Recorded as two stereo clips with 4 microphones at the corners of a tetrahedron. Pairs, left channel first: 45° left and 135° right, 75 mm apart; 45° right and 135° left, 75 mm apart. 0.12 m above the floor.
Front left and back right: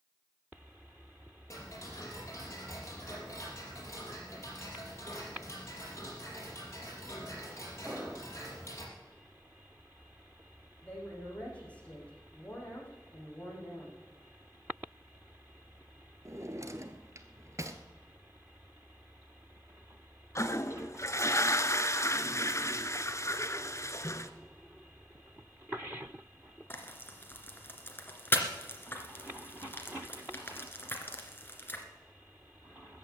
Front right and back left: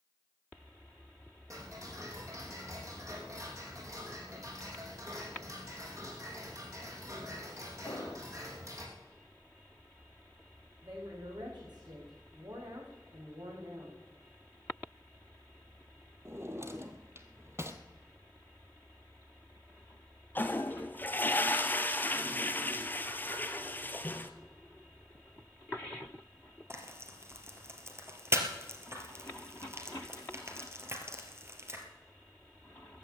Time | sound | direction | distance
1.5 | ticking | 95° left | 4 m
7.8 | an explosion | 70° right | 5 m
10.8 | a woman speaking | 120° left | 6 m
16.2 | a drawer | 175° right | 1.1 m
20.4 | a toilet flushing | 10° left | 0.9 m
26.7 | frying | 95° left | 2 m